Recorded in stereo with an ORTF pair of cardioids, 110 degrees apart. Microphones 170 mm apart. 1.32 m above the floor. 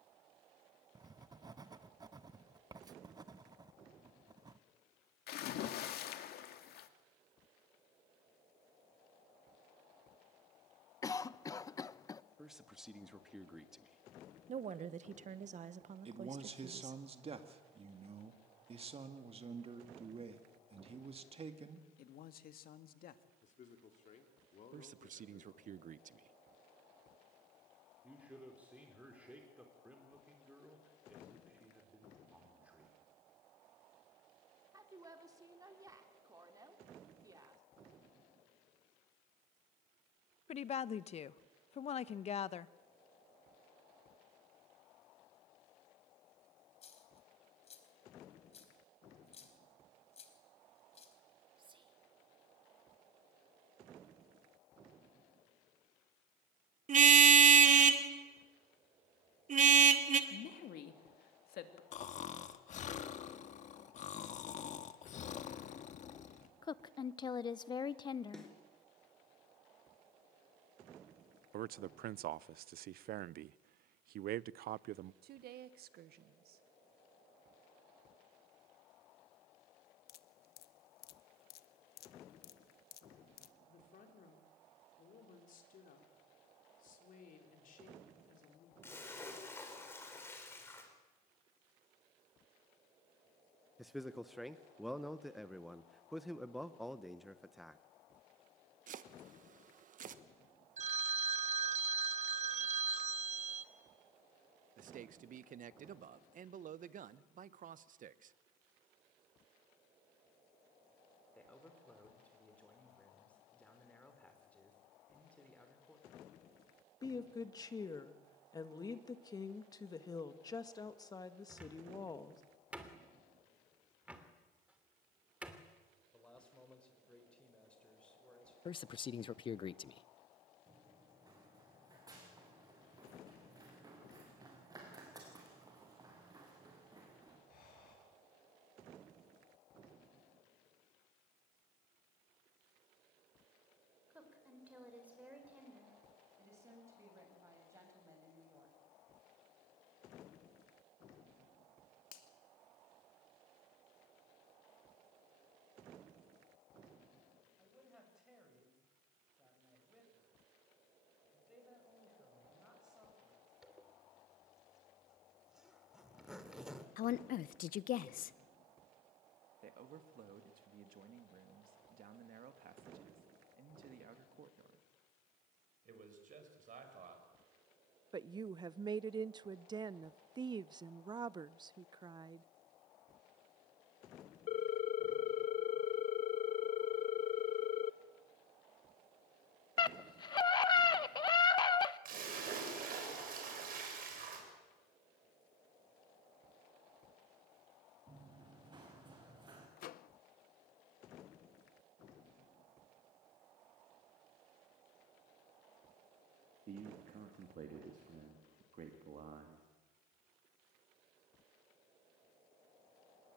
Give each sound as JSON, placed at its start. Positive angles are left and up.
{"t": 0.9, "sound": "writing", "azimuth_deg": -25, "distance_m": 0.9}
{"t": 5.3, "sound": "a splash", "azimuth_deg": 70, "distance_m": 2.0}
{"t": 11.0, "sound": "a cough", "azimuth_deg": 20, "distance_m": 0.8}
{"t": 12.4, "sound": "a man speaking", "azimuth_deg": -5, "distance_m": 1.7}
{"t": 14.5, "sound": "a woman speaking", "azimuth_deg": -50, "distance_m": 1.4}
{"t": 16.1, "sound": "a man speaking", "azimuth_deg": -35, "distance_m": 2.5}
{"t": 22.0, "sound": "a man speaking", "azimuth_deg": 60, "distance_m": 1.8}
{"t": 23.4, "sound": "a man speaking", "azimuth_deg": 45, "distance_m": 3.5}
{"t": 24.7, "sound": "a man speaking", "azimuth_deg": -50, "distance_m": 0.9}
{"t": 28.0, "sound": "a man speaking", "azimuth_deg": -10, "distance_m": 4.0}
{"t": 34.7, "sound": "a woman speaking", "azimuth_deg": -20, "distance_m": 3.5}
{"t": 40.5, "sound": "a woman speaking", "azimuth_deg": 40, "distance_m": 0.9}
{"t": 46.8, "sound": "a dropped coin", "azimuth_deg": 40, "distance_m": 4.0}
{"t": 51.6, "sound": "whispering", "azimuth_deg": -30, "distance_m": 3.5}
{"t": 56.9, "sound": "a car horn", "azimuth_deg": -50, "distance_m": 2.0}
{"t": 60.3, "sound": "a woman speaking", "azimuth_deg": 65, "distance_m": 3.0}
{"t": 61.9, "sound": "snoring", "azimuth_deg": 50, "distance_m": 1.5}
{"t": 66.6, "sound": "a woman speaking", "azimuth_deg": 25, "distance_m": 0.9}
{"t": 68.3, "sound": "a snare drum", "azimuth_deg": 5, "distance_m": 4.0}
{"t": 71.5, "sound": "a man speaking", "azimuth_deg": -65, "distance_m": 0.5}
{"t": 75.2, "sound": "a woman speaking", "azimuth_deg": -70, "distance_m": 1.3}
{"t": 80.1, "sound": "dripping", "azimuth_deg": 70, "distance_m": 1.0}
{"t": 83.7, "sound": "a woman speaking", "azimuth_deg": 55, "distance_m": 4.5}
{"t": 88.8, "sound": "a splash", "azimuth_deg": 15, "distance_m": 4.5}
{"t": 93.8, "sound": "a man speaking", "azimuth_deg": 0, "distance_m": 1.0}
{"t": 98.9, "sound": "chopping", "azimuth_deg": -50, "distance_m": 1.3}
{"t": 100.8, "sound": "a phone ringing", "azimuth_deg": -45, "distance_m": 1.2}
{"t": 104.8, "sound": "a man speaking", "azimuth_deg": -50, "distance_m": 1.0}
{"t": 111.3, "sound": "a man speaking", "azimuth_deg": 10, "distance_m": 5.0}
{"t": 117.0, "sound": "a woman speaking", "azimuth_deg": 20, "distance_m": 1.9}
{"t": 121.5, "sound": "a cupboard door", "azimuth_deg": -5, "distance_m": 3.0}
{"t": 126.1, "sound": "a man speaking", "azimuth_deg": 5, "distance_m": 6.0}
{"t": 128.7, "sound": "a man speaking", "azimuth_deg": 30, "distance_m": 0.6}
{"t": 130.7, "sound": "running footsteps", "azimuth_deg": -20, "distance_m": 6.5}
{"t": 137.5, "sound": "breathing", "azimuth_deg": 60, "distance_m": 9.0}
{"t": 144.1, "sound": "a woman speaking", "azimuth_deg": -10, "distance_m": 6.0}
{"t": 146.4, "sound": "a woman speaking", "azimuth_deg": -15, "distance_m": 8.0}
{"t": 152.1, "sound": "a finger snap", "azimuth_deg": 55, "distance_m": 3.0}
{"t": 157.6, "sound": "a man speaking", "azimuth_deg": -5, "distance_m": 8.0}
{"t": 163.6, "sound": "a zipper", "azimuth_deg": -5, "distance_m": 2.5}
{"t": 167.0, "sound": "a woman speaking", "azimuth_deg": 55, "distance_m": 0.8}
{"t": 169.6, "sound": "a man speaking", "azimuth_deg": -60, "distance_m": 2.0}
{"t": 175.8, "sound": "a man speaking", "azimuth_deg": -50, "distance_m": 5.5}
{"t": 178.1, "sound": "a woman speaking", "azimuth_deg": -25, "distance_m": 0.5}
{"t": 184.5, "sound": "a ringtone", "azimuth_deg": 50, "distance_m": 0.7}
{"t": 189.8, "sound": "a scream", "azimuth_deg": 25, "distance_m": 1.1}
{"t": 192.1, "sound": "a splash", "azimuth_deg": -60, "distance_m": 6.0}
{"t": 198.1, "sound": "running footsteps", "azimuth_deg": -25, "distance_m": 6.0}
{"t": 199.8, "sound": "a microwave", "azimuth_deg": 60, "distance_m": 0.7}
{"t": 206.7, "sound": "a man speaking", "azimuth_deg": -50, "distance_m": 2.5}